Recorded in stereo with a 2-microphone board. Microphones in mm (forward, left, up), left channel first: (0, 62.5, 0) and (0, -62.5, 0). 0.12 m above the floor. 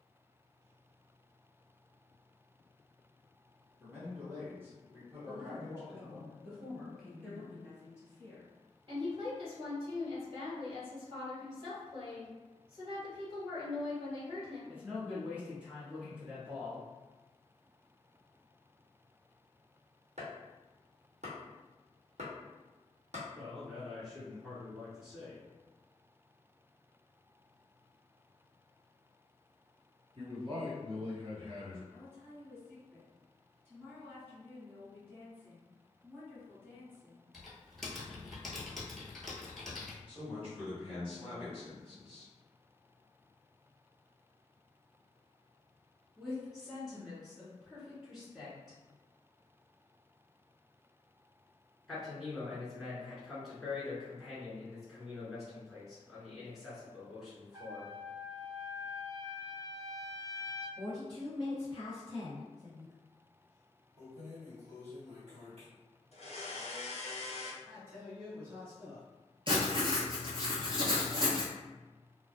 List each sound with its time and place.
3.8 s a man speaking: 20° right (ahead or behind), 1.5 m
5.2 s a woman speaking: 5° right (ahead or behind), 1.8 m
7.2 s a woman speaking: 5° right (ahead or behind), 1.1 m
8.9 s a woman speaking: 35° right (ahead or behind), 1.6 m
14.7 s a man speaking: 10° right (ahead or behind), 1.1 m
20.2 s chopping: 70° right (ahead or behind), 1.2 m
23.4 s a man speaking: centre (ahead or behind), 1.8 m
30.1 s a man speaking: 50° right (ahead or behind), 1.9 m
31.9 s a woman speaking: 20° right (ahead or behind), 1.8 m
37.3 s typing on a keyboard: 5° left (ahead or behind), 0.8 m
40.1 s a man speaking: 5° right (ahead or behind), 1.9 m
46.2 s a woman speaking: 5° right (ahead or behind), 1.0 m
51.9 s a man speaking: centre (ahead or behind), 1.3 m
57.5 s a trumpet: 30° right (ahead or behind), 1.1 m
60.8 s a woman speaking: 30° right (ahead or behind), 1.6 m
64.0 s keys jangling: 60° right (ahead or behind), 1.6 m
66.1 s a blender: 60° left (ahead or behind), 0.9 m
67.6 s a man speaking: 20° right (ahead or behind), 1.4 m
69.5 s writing: 45° right (ahead or behind), 0.9 m